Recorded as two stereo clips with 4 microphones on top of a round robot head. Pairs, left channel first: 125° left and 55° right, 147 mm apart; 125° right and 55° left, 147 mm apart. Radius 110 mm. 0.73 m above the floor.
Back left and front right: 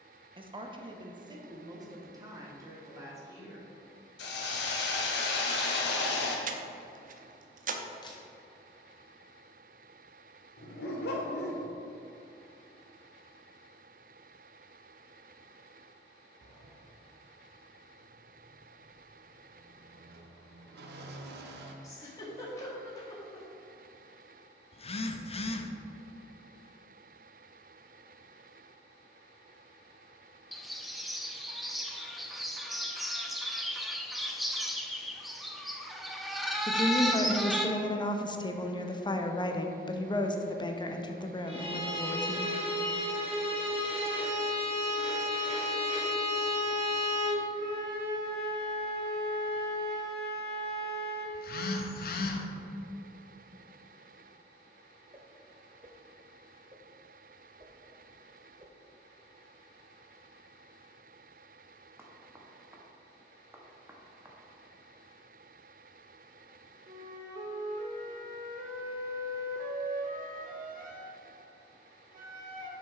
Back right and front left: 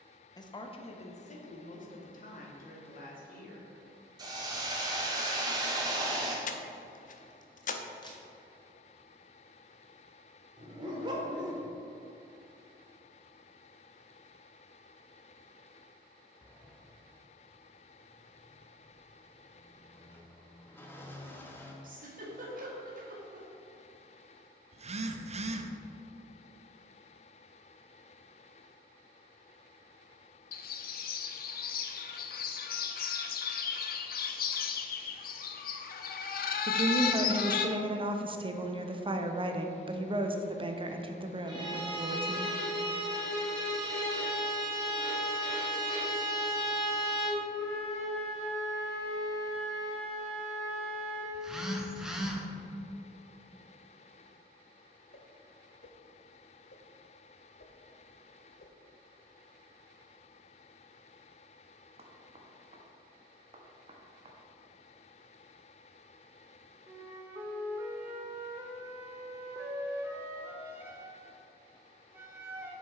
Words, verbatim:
as Archie had been sickly most of the time during the last year. Virginia Parton was sitting at an office table near the fire writing, but he rose as the banker entered the room and went forward to meet him.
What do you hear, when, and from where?
0.4 s a woman speaking: 80° right, 0.9 m; by 3.7 s 125° right, 2 m
4.2 s a hiss: 120° left, 0.8 m
6.5 s breathing: 90° right, 0.6 m
8.0 s a camera shutter: straight behind, 1.6 m
10.6 s a dog barking: 120° left, 1.1 m
16.4 s a sliding door: 45° right, 0.7 m
21.8 s a giggle: 60° left, 1.9 m
24.7 s a phone buzzing: 85° left, 0.6 m
30.5 s a bird: 145° right, 0.6 m
36.7 s a woman speaking: 85° left, 0.8 m
41.5 s a violin: 5° right, 2 m
47.6 s a flute: 35° right, 2.5 m
51.3 s a phone buzzing: 145° left, 0.7 m
55.1 s a whoosh: 115° right, 0.7 m
62.0 s knocking: 15° left, 1.1 m
66.9 s a flute: 20° right, 0.8 m